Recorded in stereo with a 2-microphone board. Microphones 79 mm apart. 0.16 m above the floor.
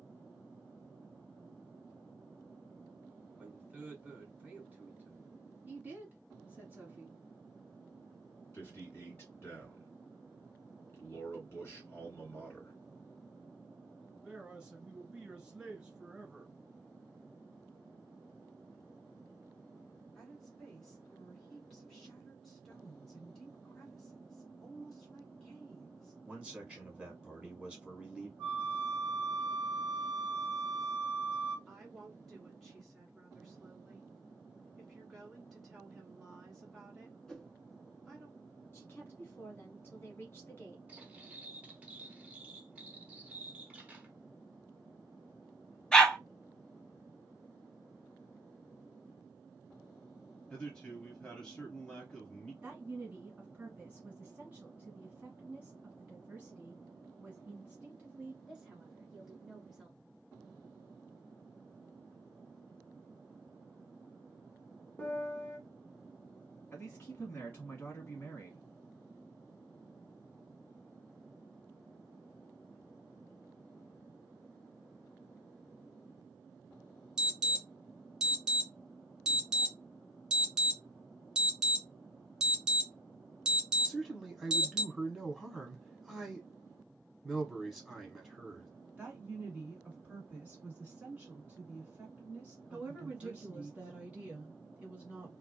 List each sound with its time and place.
3.4 s a man speaking: 20° right (ahead or behind), 1.2 m
5.7 s a woman speaking: 20° right (ahead or behind), 1.4 m
8.5 s a man speaking: 25° left (ahead or behind), 1.7 m
14.2 s a man speaking: 15° right (ahead or behind), 1.6 m
20.1 s a woman speaking: 5° left (ahead or behind), 2.0 m
26.2 s a man speaking: 15° right (ahead or behind), 1.2 m
28.4 s a flute: 60° right (ahead or behind), 1.2 m
31.7 s a woman speaking: centre (ahead or behind), 1.6 m
37.3 s a whoosh: 10° left (ahead or behind), 0.6 m
38.7 s a woman speaking: 30° left (ahead or behind), 1.1 m
40.9 s cutlery clinking: 20° right (ahead or behind), 0.7 m
45.9 s a dog barking: 10° left (ahead or behind), 0.6 m
50.5 s a man speaking: 10° left (ahead or behind), 1.6 m
52.6 s a woman speaking: 20° right (ahead or behind), 1.6 m
58.4 s a woman speaking: 5° right (ahead or behind), 1.8 m
65.0 s a piano: 20° left (ahead or behind), 0.8 m
66.7 s a man speaking: 20° left (ahead or behind), 1.4 m
77.2 s an alarm: 10° right (ahead or behind), 1.0 m
83.8 s a man speaking: 5° right (ahead or behind), 1.1 m
89.0 s a woman speaking: 20° right (ahead or behind), 1.9 m
92.7 s a woman speaking: 15° right (ahead or behind), 1.2 m